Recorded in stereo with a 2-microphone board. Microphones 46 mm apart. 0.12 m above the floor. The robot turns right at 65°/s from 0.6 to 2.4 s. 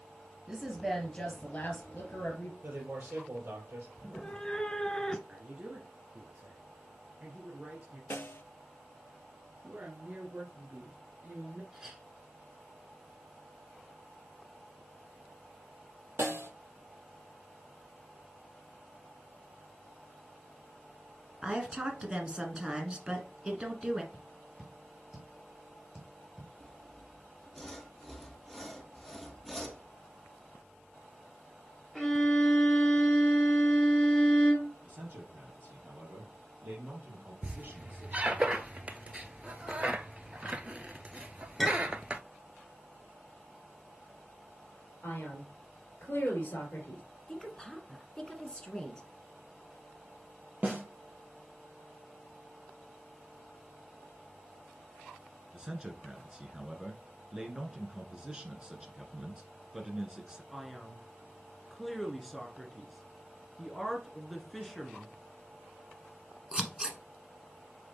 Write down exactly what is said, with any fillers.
This has been just the last flicker of... For the more simple doctors. You do it, he would say. And he would write to me. You are a mere working bee. You will never... I have talked to them sometimes, but it don't do it. Censored fantasy, however, lay not in competition with Ion. Clearly Socrates. Think of Papa. Think of his straight. Censored fantasy, however, lay not in composition of such a government, but in its acceptance. Ion. Clearly Socrates. The art of the fisherman.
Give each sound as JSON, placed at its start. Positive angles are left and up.
{"t": 0.5, "sound": "a woman speaking", "azimuth_deg": -20, "distance_m": 1.8}
{"t": 2.6, "sound": "a man speaking", "side_deg": -55, "distance_m": 4.0}
{"t": 4.0, "sound": "a cat meowing", "side_deg": 15, "distance_m": 0.6}
{"t": 5.3, "sound": "a man speaking", "side_deg": -30, "distance_m": 1.7}
{"t": 8.1, "sound": "a snare drum", "side_deg": 60, "distance_m": 0.6}
{"t": 9.6, "sound": "a woman speaking", "side_deg": -35, "distance_m": 1.4}
{"t": 11.7, "sound": "a clink", "side_deg": -10, "distance_m": 3.5}
{"t": 16.2, "sound": "a snare drum", "side_deg": -60, "distance_m": 0.8}
{"t": 21.4, "sound": "a woman speaking", "side_deg": -20, "distance_m": 1.3}
{"t": 24.1, "sound": "tapping", "side_deg": -15, "distance_m": 3.5}
{"t": 26.6, "sound": "sawing", "side_deg": 0, "distance_m": 1.4}
{"t": 31.9, "sound": "a violin", "side_deg": 5, "distance_m": 1.5}
{"t": 34.8, "sound": "a man speaking", "side_deg": -45, "distance_m": 3.5}
{"t": 37.4, "sound": "a squeak", "side_deg": -30, "distance_m": 0.5}
{"t": 41.6, "sound": "a clink", "side_deg": 5, "distance_m": 1.3}
{"t": 45.0, "sound": "a man speaking", "side_deg": 45, "distance_m": 2.0}
{"t": 47.3, "sound": "a woman speaking", "side_deg": 20, "distance_m": 1.1}
{"t": 50.6, "sound": "a snare drum", "side_deg": -40, "distance_m": 2.5}
{"t": 55.5, "sound": "a man speaking", "side_deg": -20, "distance_m": 1.3}
{"t": 60.5, "sound": "a man speaking", "side_deg": 0, "distance_m": 1.2}
{"t": 66.5, "sound": "scissors", "side_deg": -20, "distance_m": 0.9}